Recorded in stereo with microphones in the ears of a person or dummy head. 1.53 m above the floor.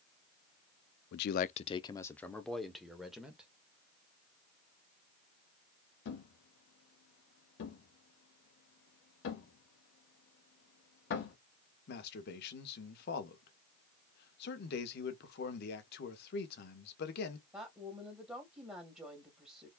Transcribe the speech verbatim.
Would you like to take him as a drummer boy into your regiment? Masturbation soon followed. Certain days he would perform the act two or three times, but again... That woman and the donkey man joined the pursuit.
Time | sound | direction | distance
1.1 | a man speaking | 65° left (ahead or behind) | 0.5 m
6.0 | a thud | 50° left (ahead or behind) | 1.4 m
11.9 | a man speaking | 60° left (ahead or behind) | 1.5 m
17.5 | a woman speaking | 5° right (ahead or behind) | 2 m